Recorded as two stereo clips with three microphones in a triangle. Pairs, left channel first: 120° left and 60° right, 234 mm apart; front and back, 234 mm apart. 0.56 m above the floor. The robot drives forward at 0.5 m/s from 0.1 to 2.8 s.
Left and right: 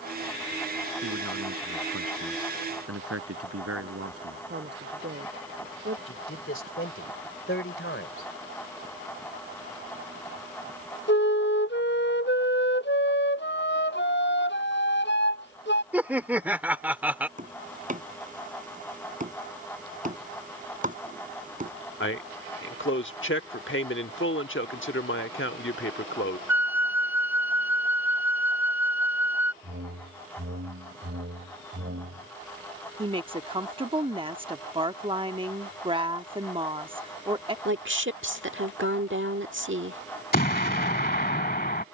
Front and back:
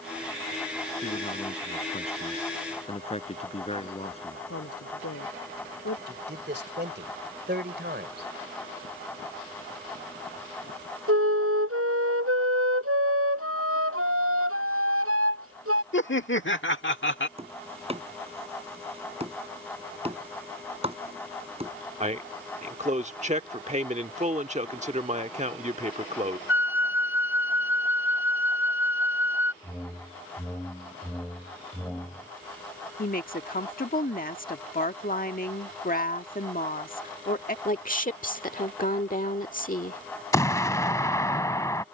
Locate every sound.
1.0 s a man speaking: 60° right; by 4.4 s 65° right
4.5 s a woman speaking: 15° right
6.1 s a man speaking: 140° left
11.1 s a flute: 160° left
15.9 s laughter: 20° left
17.4 s tapping: 115° right
22.0 s a man speaking: 125° left
26.5 s a flute: 20° left
29.6 s a whoosh: 85° right
33.0 s a woman speaking: 10° right
37.6 s a woman speaking: 45° right
40.3 s an explosion: 75° left